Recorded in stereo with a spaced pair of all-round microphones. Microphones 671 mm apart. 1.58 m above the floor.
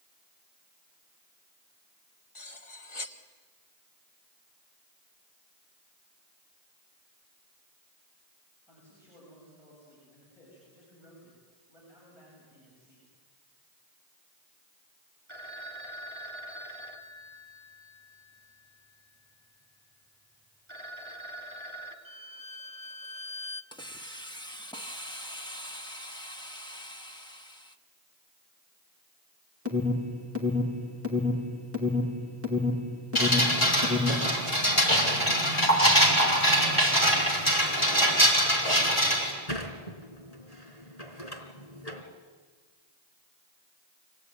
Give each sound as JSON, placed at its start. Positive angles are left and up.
{"t": 2.4, "sound": "cutlery clinking", "side_deg": 45, "distance_m": 1.2}
{"t": 8.7, "sound": "a man speaking", "side_deg": -5, "distance_m": 9.0}
{"t": 15.3, "sound": "a phone ringing", "side_deg": -45, "distance_m": 2.5}
{"t": 22.1, "sound": "a violin", "side_deg": -55, "distance_m": 1.1}
{"t": 23.7, "sound": "a hiss", "side_deg": 5, "distance_m": 1.0}
{"t": 29.6, "sound": "an alarm", "side_deg": -20, "distance_m": 3.0}
{"t": 33.1, "sound": "dripping", "side_deg": 45, "distance_m": 6.0}
{"t": 39.5, "sound": "a sliding door", "side_deg": 70, "distance_m": 3.5}